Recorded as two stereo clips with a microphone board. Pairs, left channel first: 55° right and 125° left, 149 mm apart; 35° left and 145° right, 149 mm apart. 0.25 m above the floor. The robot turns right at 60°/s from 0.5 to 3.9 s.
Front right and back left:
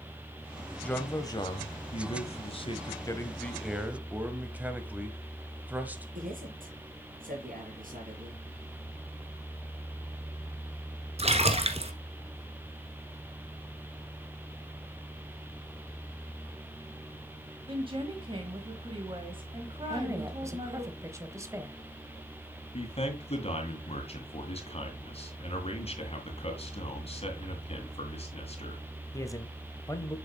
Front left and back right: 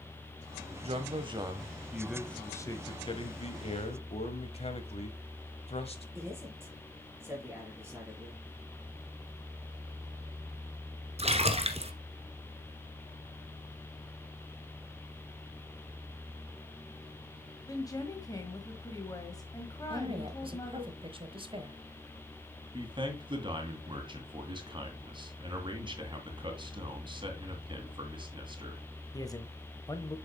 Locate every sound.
0.8 s a man speaking: 135° right, 1.2 m; by 6.0 s 50° left, 1.2 m
6.2 s a man speaking: 140° left, 4.5 m
11.2 s a splash: 170° left, 1.0 m
17.7 s a woman speaking: 90° left, 1.9 m
19.9 s a woman speaking: 175° right, 1.2 m
22.7 s a man speaking: 95° right, 2.5 m
29.1 s a man speaking: 5° right, 1.1 m